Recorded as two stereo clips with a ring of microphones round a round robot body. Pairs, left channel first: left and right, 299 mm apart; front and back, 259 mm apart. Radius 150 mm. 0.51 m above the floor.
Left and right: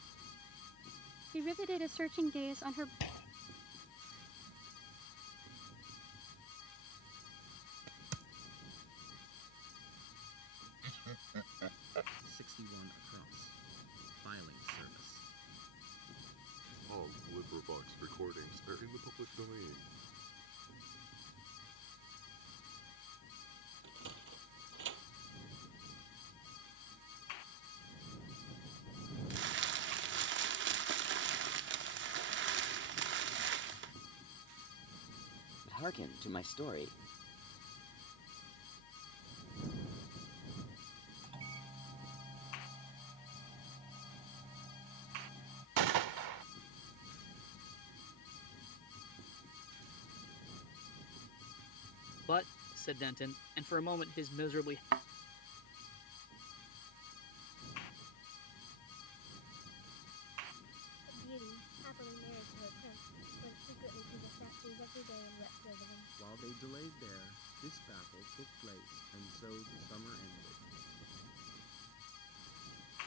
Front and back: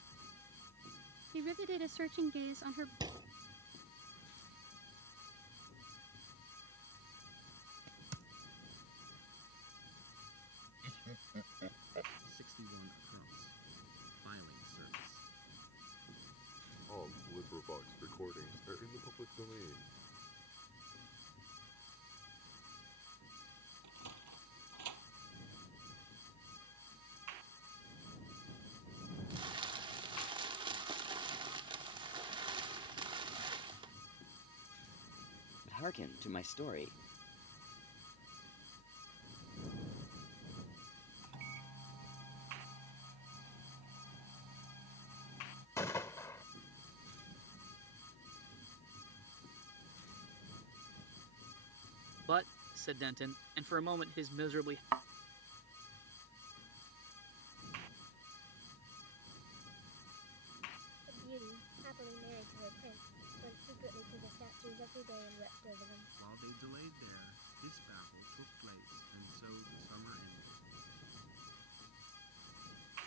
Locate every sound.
1.3 s a woman speaking: 175° right
3.0 s a door slam: 105° left
7.9 s a crack: 135° right
10.8 s laughter: 115° right
12.3 s a man speaking: 130° right
16.9 s a man speaking: 80° right
23.8 s a sliding door: 140° right
29.3 s crumpling: 115° right
35.6 s a man speaking: 35° left
41.2 s a microwave: 165° right
45.8 s a gunshot: 80° right
52.3 s a man speaking: 145° left
54.9 s a thud: 145° right
61.1 s a woman speaking: 135° left
66.2 s a man speaking: 170° left